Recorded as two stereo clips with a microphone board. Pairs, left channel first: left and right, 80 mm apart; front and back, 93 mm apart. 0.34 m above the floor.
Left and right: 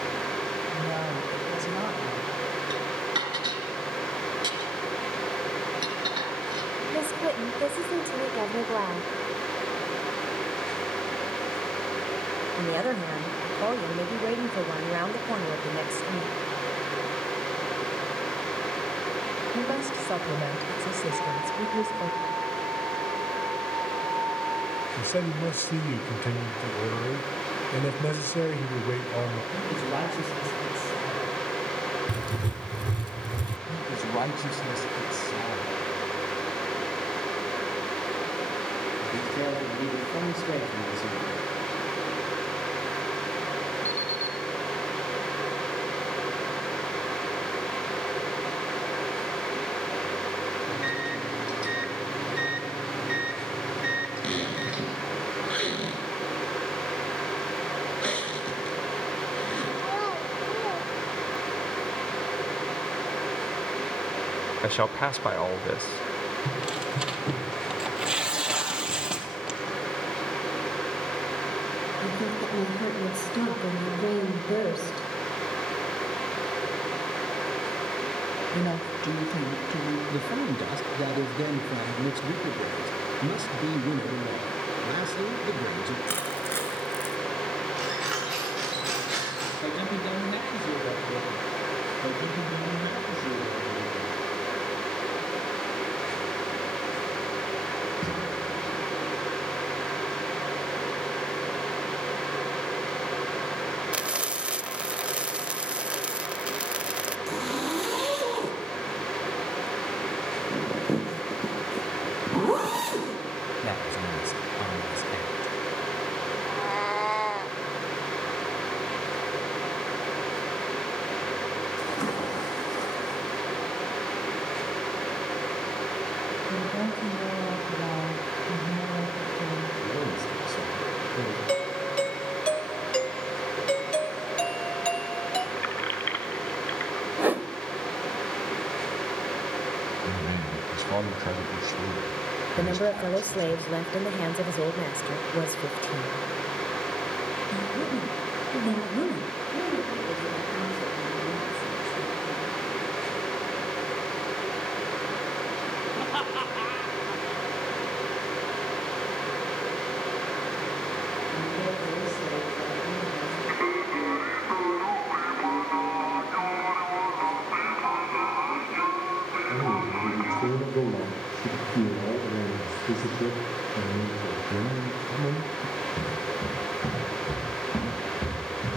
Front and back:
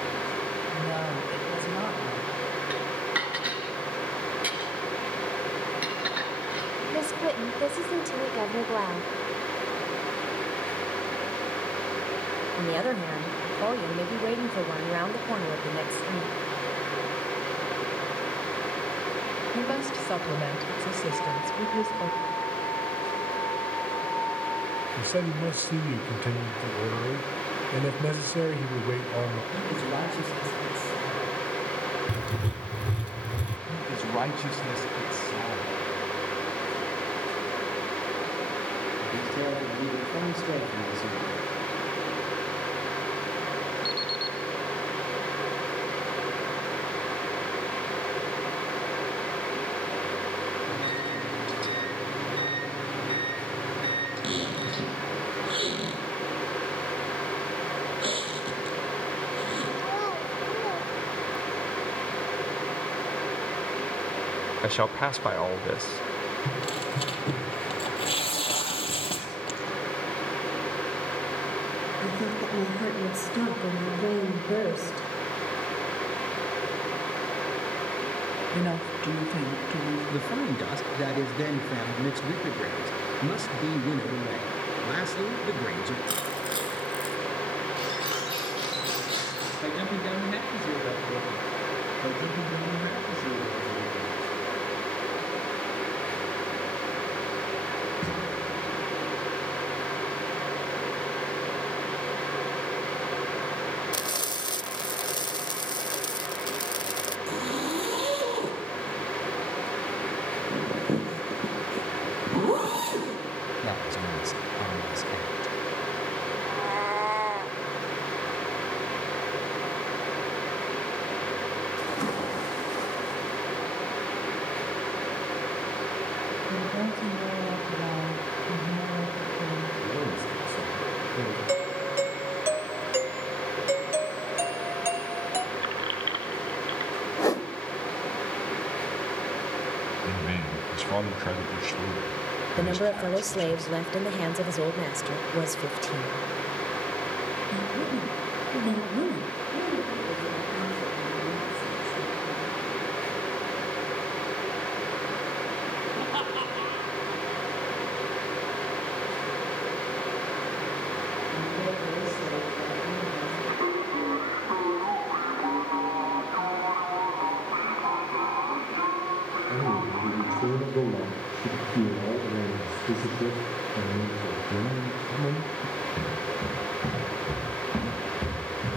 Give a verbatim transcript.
No, it was not ready. Miss Clinton, this is Lieutenant Governor Glad. On the other hand, Napoleon may be waiting for one around the corner of the next street. We must supplement its assistance with his own. He said he must see you, continued the orderly, and if necessary, he would wait on the His righteousness itself. His righteousness itself. Be careful to leave it coming straight from this evening. I shall pass by all this. I thought that my heart would stop when the rain burst. Enough, do you think, to refine dust that is then found mixed with the grains must be winnowed away. Lastly, the grains of... I don't think I'm happy to see that. I don't think I'm happy to see that. The number of fellow slaves left in the hands of his old master was fifteen.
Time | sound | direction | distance
0.7 | a woman speaking | 115° right | 2.5 m
2.7 | dishes clattering | 105° right | 3.5 m
6.9 | a woman speaking | 110° right | 1.0 m
12.6 | a woman speaking | 125° right | 1.3 m
19.5 | a woman speaking | 75° right | 1.7 m
21.1 | a flute | 50° right | 3 m
25.0 | a man speaking | 130° left | 1.2 m
29.5 | a man speaking | 170° right | 9.5 m
32.1 | writing | 105° right | 0.8 m
33.7 | a man speaking | 75° left | 2.5 m
39.0 | a man speaking | 135° left | 6.5 m
43.9 | an alarm clock | 155° left | 1.9 m
50.7 | a microwave | 165° right | 4 m
54.2 | a squeak | 165° left | 4 m
59.8 | a child speaking | 15° left | 0.7 m
64.6 | a man speaking | 55° left | 0.8 m
66.5 | tearing paper | 10° right | 2 m
72.0 | a woman speaking | 60° left | 4.5 m
78.5 | a woman speaking | 115° left | 2 m
80.1 | a man speaking | 85° right | 4 m
86.1 | crushing | 150° left | 4.5 m
87.8 | a squeak | 170° right | 10 m
89.6 | a man speaking | 75° left | 5.5 m
92.0 | a man speaking | 120° right | 6 m
98.0 | knocking | 115° right | 5.5 m
103.9 | frying | 20° right | 0.6 m
107.3 | a zipper | straight behind | 4.5 m
113.6 | a man speaking | 40° left | 2 m
116.4 | a cat meowing | 165° left | 0.5 m
121.8 | a splash | 50° left | 6 m
126.5 | a woman speaking | 155° left | 3 m
129.8 | a man speaking | 115° left | 4.5 m
131.5 | a doorbell | 155° left | 1.6 m
135.6 | keys jangling | 150° left | 1.6 m
137.2 | a whoosh | 35° right | 0.8 m
140.1 | a man speaking | 95° right | 2 m
142.6 | a woman speaking | 90° left | 0.8 m
147.5 | a woman speaking | 150° left | 4 m
149.5 | a woman speaking | 165° right | 8.5 m
156.0 | laughter | straight behind | 3.5 m
161.3 | a woman speaking | 120° left | 8.5 m
163.5 | singing | 160° right | 3.5 m
169.5 | a man speaking | 60° left | 6.5 m
174.5 | a man speaking | 80° right | 1.6 m
175.8 | footsteps | 95° left | 9.5 m